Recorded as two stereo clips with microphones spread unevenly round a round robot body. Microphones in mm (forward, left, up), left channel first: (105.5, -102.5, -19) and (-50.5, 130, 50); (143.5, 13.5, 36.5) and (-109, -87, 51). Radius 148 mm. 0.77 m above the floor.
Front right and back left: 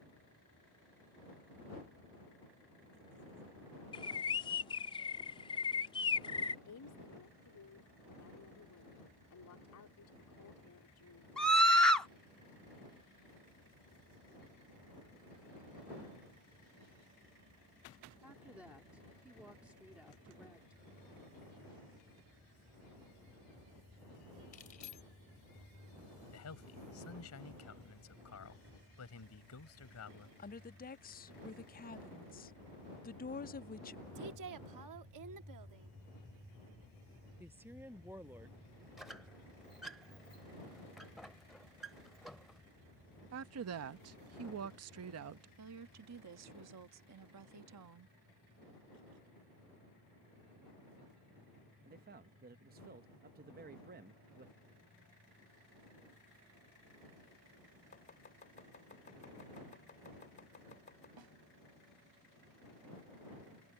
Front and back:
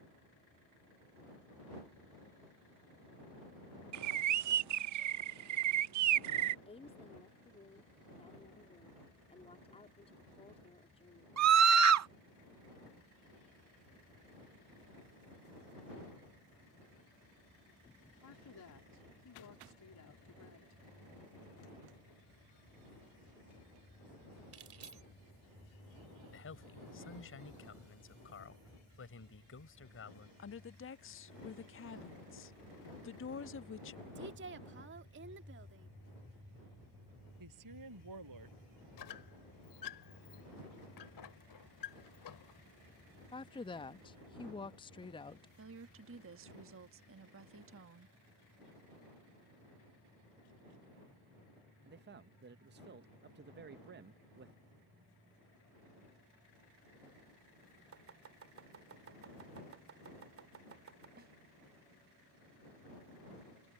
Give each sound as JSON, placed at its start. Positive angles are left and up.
{"t": 3.9, "sound": "a bird", "azimuth_deg": -130}
{"t": 6.7, "sound": "a woman speaking", "azimuth_deg": -45}
{"t": 11.4, "sound": "a scream", "azimuth_deg": -140}
{"t": 18.2, "sound": "a woman speaking", "azimuth_deg": 35}
{"t": 24.5, "sound": "keys jangling", "azimuth_deg": -120}
{"t": 26.3, "sound": "a man speaking", "azimuth_deg": -20}
{"t": 30.4, "sound": "a woman speaking", "azimuth_deg": -10}
{"t": 34.1, "sound": "a woman speaking", "azimuth_deg": 155}
{"t": 37.4, "sound": "a woman speaking", "azimuth_deg": -155}
{"t": 39.0, "sound": "a squeak", "azimuth_deg": 40}
{"t": 43.3, "sound": "a woman speaking", "azimuth_deg": 85}
{"t": 45.6, "sound": "a woman speaking", "azimuth_deg": 165}
{"t": 51.8, "sound": "a man speaking", "azimuth_deg": -175}
{"t": 57.9, "sound": "chopping", "azimuth_deg": -120}
{"t": 61.2, "sound": "a snare drum", "azimuth_deg": 145}